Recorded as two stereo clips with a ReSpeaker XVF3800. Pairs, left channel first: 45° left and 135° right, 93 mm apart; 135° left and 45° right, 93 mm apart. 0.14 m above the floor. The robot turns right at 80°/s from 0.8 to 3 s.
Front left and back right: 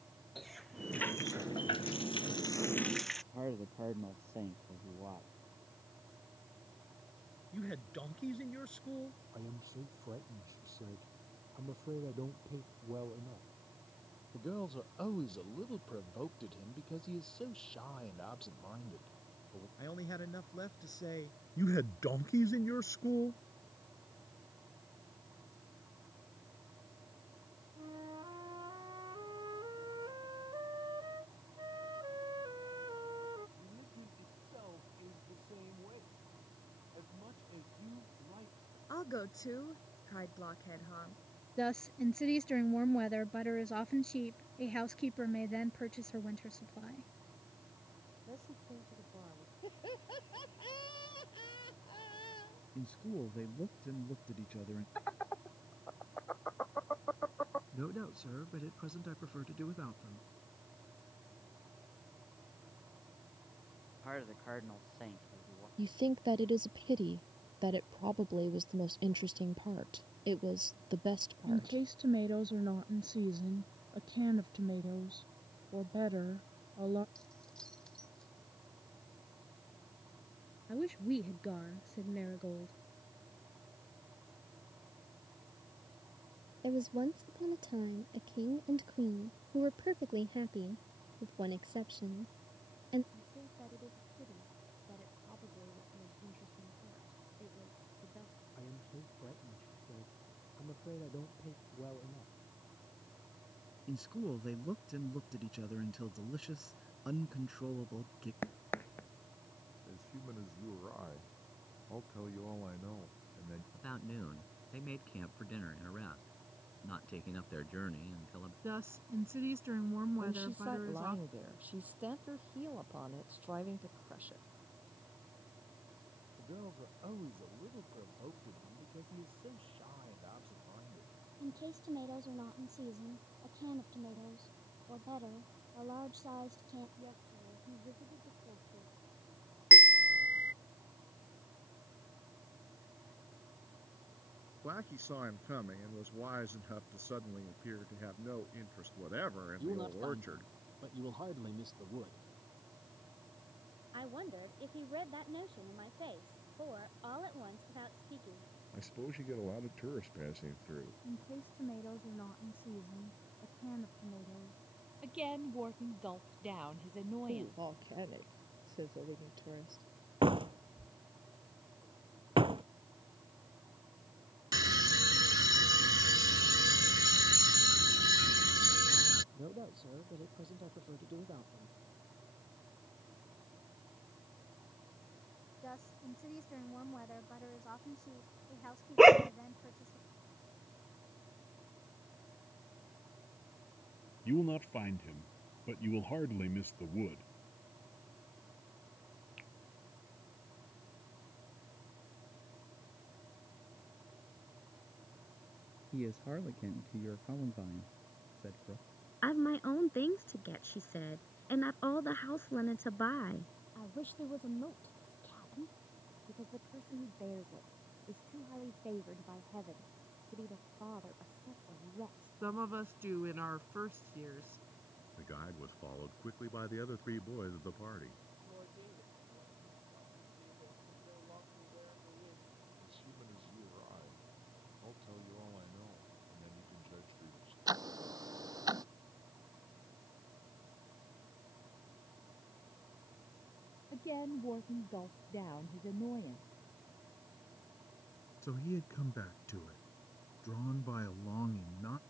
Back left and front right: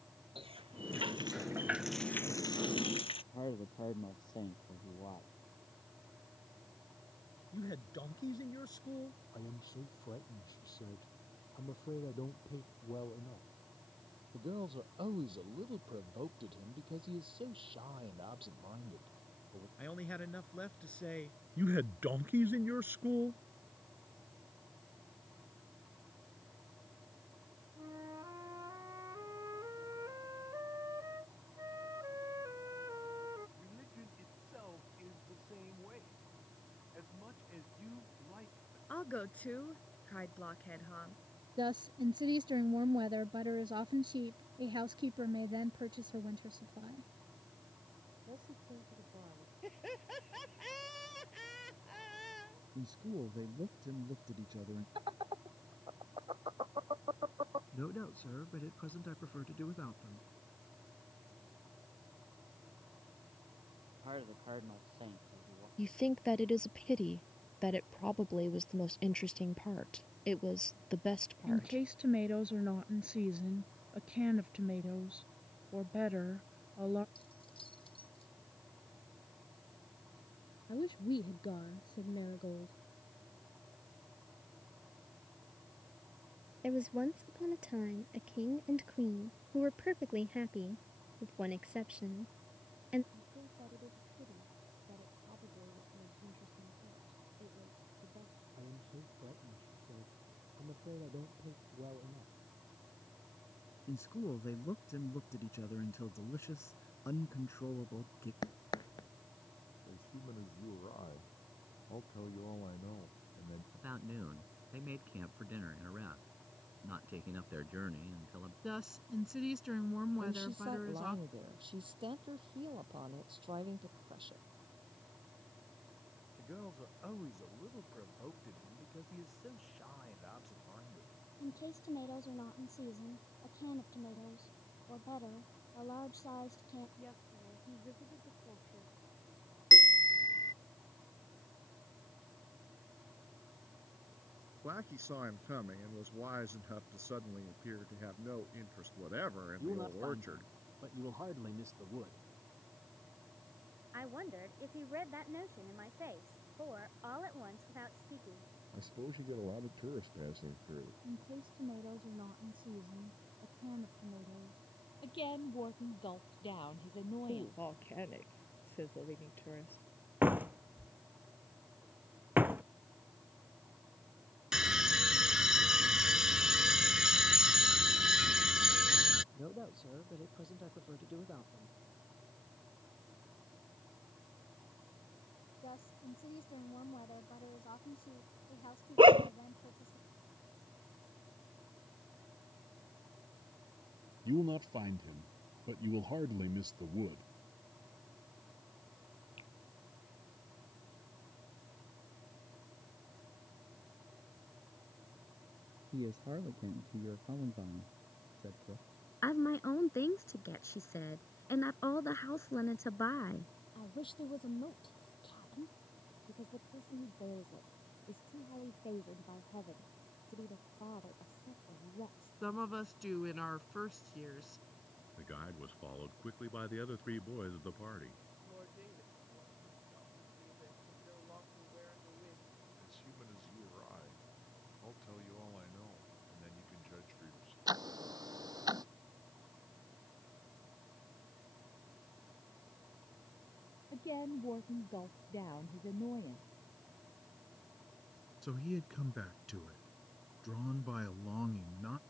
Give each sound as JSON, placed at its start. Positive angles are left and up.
{"t": 0.3, "sound": "a running tap", "azimuth_deg": -45}
{"t": 3.3, "sound": "a man speaking", "azimuth_deg": 165}
{"t": 7.5, "sound": "a man speaking", "azimuth_deg": 125}
{"t": 9.3, "sound": "a man speaking", "azimuth_deg": 175}
{"t": 14.3, "sound": "a man speaking", "azimuth_deg": -40}
{"t": 19.8, "sound": "a man speaking", "azimuth_deg": 65}
{"t": 21.6, "sound": "a man speaking", "azimuth_deg": 10}
{"t": 27.8, "sound": "a flute", "azimuth_deg": -100}
{"t": 33.6, "sound": "a man speaking", "azimuth_deg": -125}
{"t": 38.9, "sound": "a woman speaking", "azimuth_deg": 65}
{"t": 41.6, "sound": "a woman speaking", "azimuth_deg": -35}
{"t": 48.3, "sound": "a woman speaking", "azimuth_deg": -75}
{"t": 49.6, "sound": "laughter", "azimuth_deg": 45}
{"t": 52.8, "sound": "a man speaking", "azimuth_deg": -30}
{"t": 55.0, "sound": "laughter", "azimuth_deg": -25}
{"t": 57.7, "sound": "a man speaking", "azimuth_deg": 165}
{"t": 64.0, "sound": "a man speaking", "azimuth_deg": -45}
{"t": 65.8, "sound": "a woman speaking", "azimuth_deg": -145}
{"t": 71.5, "sound": "a woman speaking", "azimuth_deg": -120}
{"t": 77.2, "sound": "keys jangling", "azimuth_deg": 125}
{"t": 80.7, "sound": "a woman speaking", "azimuth_deg": 135}
{"t": 86.6, "sound": "a woman speaking", "azimuth_deg": -120}
{"t": 93.1, "sound": "a woman speaking", "azimuth_deg": -55}
{"t": 98.5, "sound": "a man speaking", "azimuth_deg": -25}
{"t": 103.9, "sound": "a man speaking", "azimuth_deg": 145}
{"t": 108.4, "sound": "a crack", "azimuth_deg": 110}
{"t": 109.9, "sound": "a man speaking", "azimuth_deg": 140}
{"t": 113.7, "sound": "a man speaking", "azimuth_deg": -15}
{"t": 118.6, "sound": "a woman speaking", "azimuth_deg": -125}
{"t": 120.2, "sound": "a woman speaking", "azimuth_deg": -65}
{"t": 126.4, "sound": "a man speaking", "azimuth_deg": -135}
{"t": 131.4, "sound": "a woman speaking", "azimuth_deg": 180}
{"t": 137.0, "sound": "a woman speaking", "azimuth_deg": -150}
{"t": 139.7, "sound": "a bell", "azimuth_deg": 155}
{"t": 144.6, "sound": "a man speaking", "azimuth_deg": -90}
{"t": 149.6, "sound": "a man speaking", "azimuth_deg": -100}
{"t": 153.9, "sound": "a woman speaking", "azimuth_deg": -105}
{"t": 158.7, "sound": "a man speaking", "azimuth_deg": -45}
{"t": 161.0, "sound": "a woman speaking", "azimuth_deg": -20}
{"t": 165.0, "sound": "a woman speaking", "azimuth_deg": 145}
{"t": 167.3, "sound": "a woman speaking", "azimuth_deg": -160}
{"t": 170.2, "sound": "a door slam", "azimuth_deg": -115}
{"t": 174.5, "sound": "a bell", "azimuth_deg": -125}
{"t": 179.3, "sound": "a man speaking", "azimuth_deg": -125}
{"t": 185.6, "sound": "a woman speaking", "azimuth_deg": 130}
{"t": 189.0, "sound": "a dog barking", "azimuth_deg": -50}
{"t": 194.2, "sound": "a man speaking", "azimuth_deg": -20}
{"t": 199.4, "sound": "a finger snap", "azimuth_deg": 140}
{"t": 205.9, "sound": "a man speaking", "azimuth_deg": -55}
{"t": 209.2, "sound": "a woman speaking", "azimuth_deg": 95}
{"t": 213.8, "sound": "a woman speaking", "azimuth_deg": 115}
{"t": 216.3, "sound": "a woman speaking", "azimuth_deg": 150}
{"t": 222.4, "sound": "a woman speaking", "azimuth_deg": -130}
{"t": 225.2, "sound": "a man speaking", "azimuth_deg": 70}
{"t": 228.4, "sound": "a woman speaking", "azimuth_deg": -115}
{"t": 232.8, "sound": "a man speaking", "azimuth_deg": -135}
{"t": 237.7, "sound": "ticking", "azimuth_deg": -90}
{"t": 243.9, "sound": "a woman speaking", "azimuth_deg": 90}
{"t": 248.4, "sound": "a man speaking", "azimuth_deg": 40}